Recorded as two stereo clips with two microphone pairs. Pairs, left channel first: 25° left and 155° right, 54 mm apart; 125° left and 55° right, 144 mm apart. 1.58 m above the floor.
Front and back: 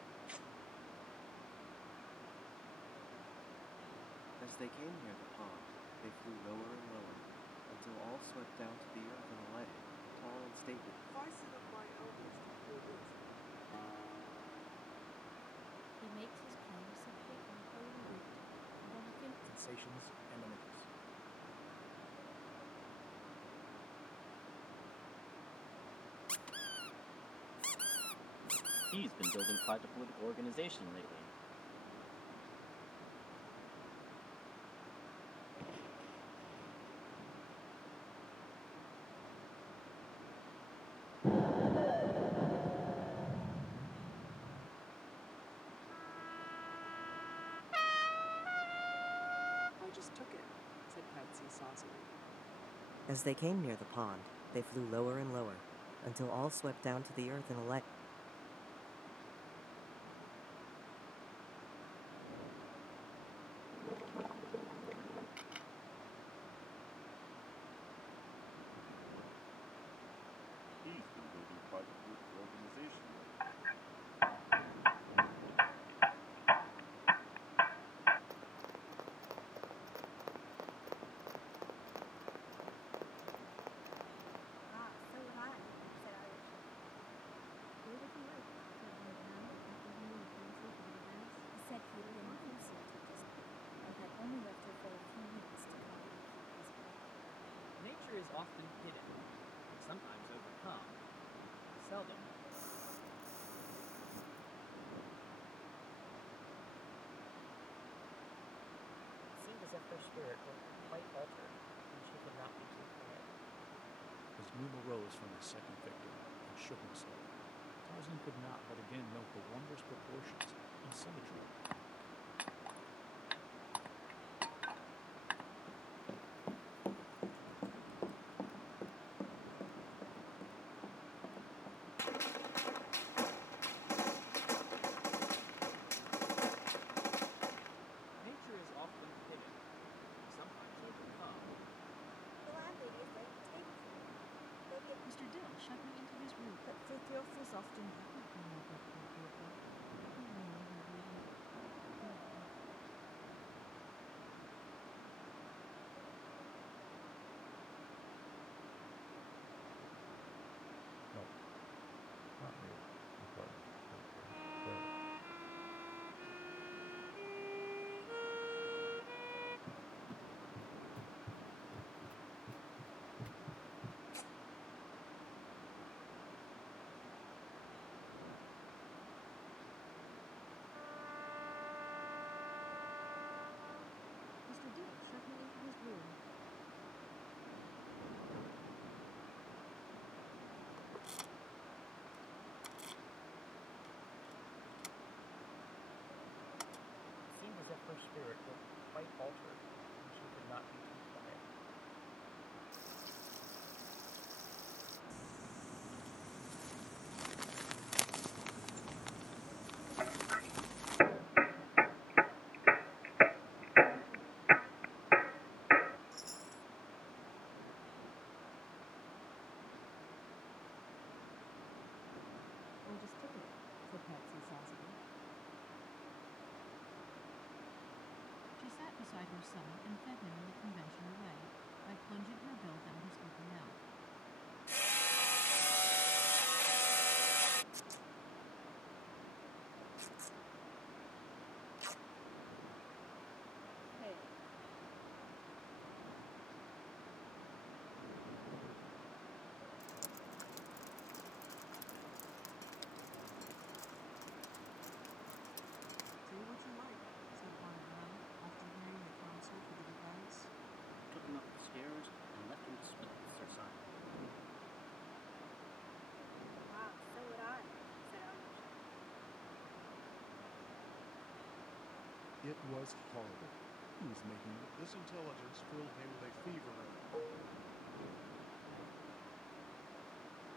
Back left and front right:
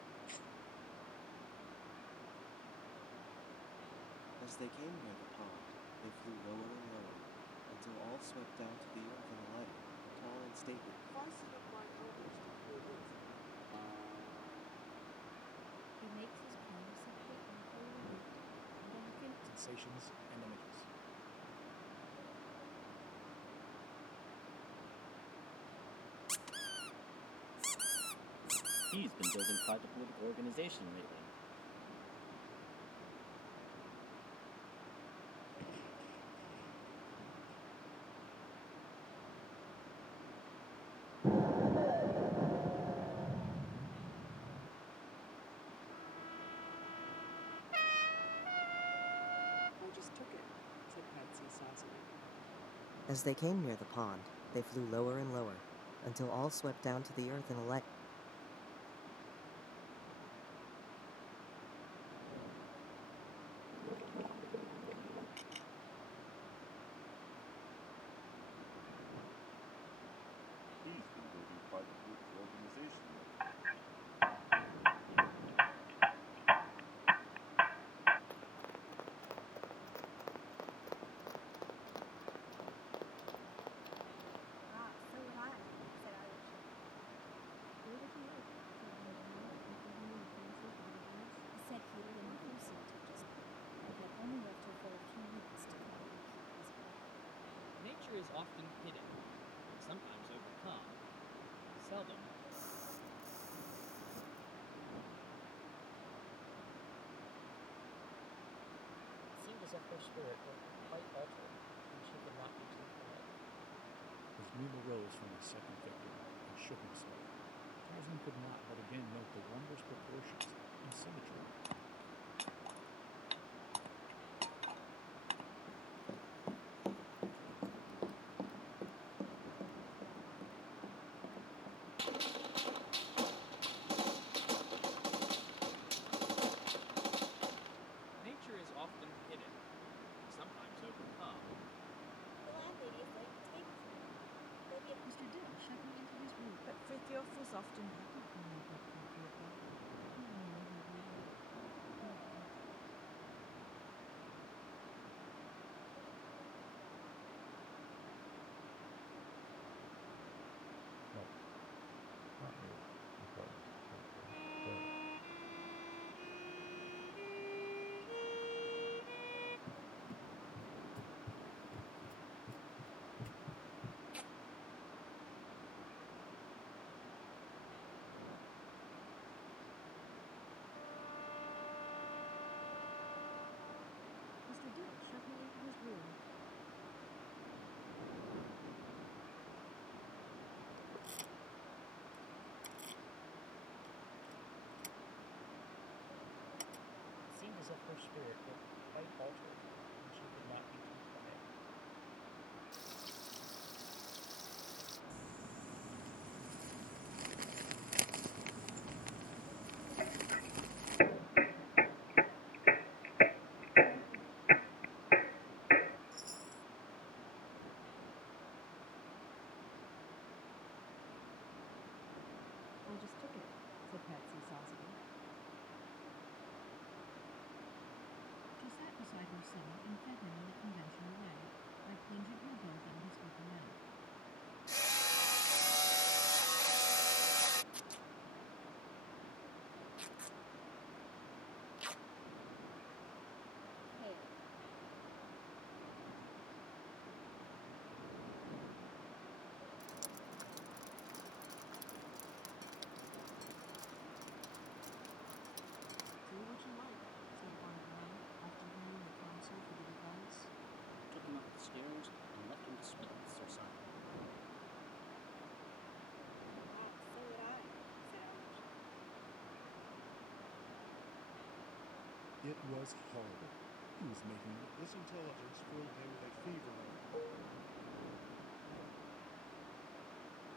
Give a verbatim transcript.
As they came near the pond, they flew lower and lower, until all swept down to the earth and alighted, tall and stately. If I sit up my elbows to pull this. He makes his king separate and holy week, delicate sensations and images. He's been building quite a political organization lately. As they came near the pond, they flew lower and lower, until all swept down to the earth in a light. Nature is often hidden, sometimes overcome, seldom. It seemed as if her spirit were quite altered, and she could not retrieve her head. As Mima rose from the second victory and shook himself, Tarzan could not but again note the wondrous proportions and symmetry. Often no, not really. As if her spirit were quite altered, and she could not retrieve the head. I just took it, said Patsy saucily. She sat beside her son and fed him in the conventional way, by plunging her bow down his open mouth. Hey. Do what you like, said one of them. After hearing the counsel for the advice, took him up the stairs and left him to speak with Sir Simon. Wow, so would I, said Alice. It was horrible. He was making this intelligence fill him with a fever.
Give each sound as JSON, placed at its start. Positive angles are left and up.
{"t": 0.3, "sound": "tearing paper", "azimuth_deg": 135}
{"t": 4.4, "sound": "a man speaking", "azimuth_deg": 85}
{"t": 11.0, "sound": "a woman speaking", "azimuth_deg": 70}
{"t": 13.7, "sound": "a guitar", "azimuth_deg": -10}
{"t": 16.0, "sound": "a woman speaking", "azimuth_deg": -75}
{"t": 19.4, "sound": "a man speaking", "azimuth_deg": -30}
{"t": 26.3, "sound": "a squeak", "azimuth_deg": 35}
{"t": 28.9, "sound": "a man speaking", "azimuth_deg": -50}
{"t": 35.6, "sound": "crushing", "azimuth_deg": 135}
{"t": 41.2, "sound": "an explosion", "azimuth_deg": -50}
{"t": 45.9, "sound": "a trumpet", "azimuth_deg": 90}
{"t": 47.7, "sound": "a trumpet", "azimuth_deg": -70}
{"t": 49.8, "sound": "a woman speaking", "azimuth_deg": 110}
{"t": 53.1, "sound": "a man speaking", "azimuth_deg": -175}
{"t": 63.7, "sound": "boiling", "azimuth_deg": -70}
{"t": 65.4, "sound": "a camera shutter", "azimuth_deg": -90}
{"t": 70.8, "sound": "a man speaking", "azimuth_deg": -120}
{"t": 73.4, "sound": "hammering", "azimuth_deg": 25}
{"t": 78.3, "sound": "running footsteps", "azimuth_deg": -160}
{"t": 84.7, "sound": "a woman speaking", "azimuth_deg": 10}
{"t": 87.8, "sound": "a woman speaking", "azimuth_deg": -110}
{"t": 91.5, "sound": "a woman speaking", "azimuth_deg": -20}
{"t": 97.8, "sound": "a man speaking", "azimuth_deg": -15}
{"t": 102.5, "sound": "a splash", "azimuth_deg": -125}
{"t": 109.3, "sound": "a man speaking", "azimuth_deg": -110}
{"t": 114.4, "sound": "a man speaking", "azimuth_deg": -70}
{"t": 120.4, "sound": "chopping", "azimuth_deg": -95}
{"t": 125.7, "sound": "running footsteps", "azimuth_deg": 100}
{"t": 132.0, "sound": "a gunshot", "azimuth_deg": -10}
{"t": 138.2, "sound": "a man speaking", "azimuth_deg": 35}
{"t": 142.5, "sound": "a woman speaking", "azimuth_deg": 170}
{"t": 145.1, "sound": "a woman speaking", "azimuth_deg": -60}
{"t": 146.7, "sound": "a woman speaking", "azimuth_deg": 40}
{"t": 148.1, "sound": "a woman speaking", "azimuth_deg": -50}
{"t": 151.5, "sound": "an explosion", "azimuth_deg": -175}
{"t": 161.1, "sound": "a man speaking", "azimuth_deg": -5}
{"t": 164.3, "sound": "a violin", "azimuth_deg": 155}
{"t": 169.7, "sound": "a cupboard door", "azimuth_deg": 135}
{"t": 174.1, "sound": "tearing paper", "azimuth_deg": 25}
{"t": 180.7, "sound": "a trumpet", "azimuth_deg": 165}
{"t": 184.5, "sound": "a woman speaking", "azimuth_deg": -125}
{"t": 190.8, "sound": "keys jangling", "azimuth_deg": -75}
{"t": 197.3, "sound": "a man speaking", "azimuth_deg": -35}
{"t": 202.7, "sound": "frying", "azimuth_deg": -145}
{"t": 205.1, "sound": "crumpling", "azimuth_deg": -60}
{"t": 210.0, "sound": "hammering", "azimuth_deg": 125}
{"t": 216.1, "sound": "a chime", "azimuth_deg": -75}
{"t": 222.9, "sound": "a woman speaking", "azimuth_deg": 25}
{"t": 228.6, "sound": "a woman speaking", "azimuth_deg": 110}
{"t": 234.7, "sound": "hammering", "azimuth_deg": 60}
{"t": 237.7, "sound": "tearing paper", "azimuth_deg": -135}
{"t": 243.9, "sound": "a woman speaking", "azimuth_deg": -100}
{"t": 249.8, "sound": "dripping", "azimuth_deg": 10}
{"t": 256.3, "sound": "a woman speaking", "azimuth_deg": -175}
{"t": 261.0, "sound": "a man speaking", "azimuth_deg": -100}
{"t": 266.7, "sound": "a woman speaking", "azimuth_deg": 155}
{"t": 272.4, "sound": "a man speaking", "azimuth_deg": -45}
{"t": 274.8, "sound": "a man speaking", "azimuth_deg": 100}
{"t": 277.1, "sound": "dishes clattering", "azimuth_deg": 110}